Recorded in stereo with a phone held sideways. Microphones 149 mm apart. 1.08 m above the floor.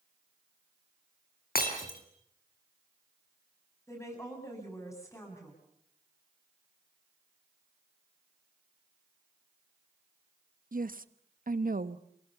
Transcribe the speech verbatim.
They may all know you were a scoundrel. Yes, I know.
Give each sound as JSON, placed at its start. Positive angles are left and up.
{"t": 1.6, "sound": "breaking glass", "side_deg": 80, "distance_m": 4.5}
{"t": 3.9, "sound": "a woman speaking", "side_deg": 20, "distance_m": 9.0}
{"t": 10.7, "sound": "a woman speaking", "side_deg": -70, "distance_m": 1.1}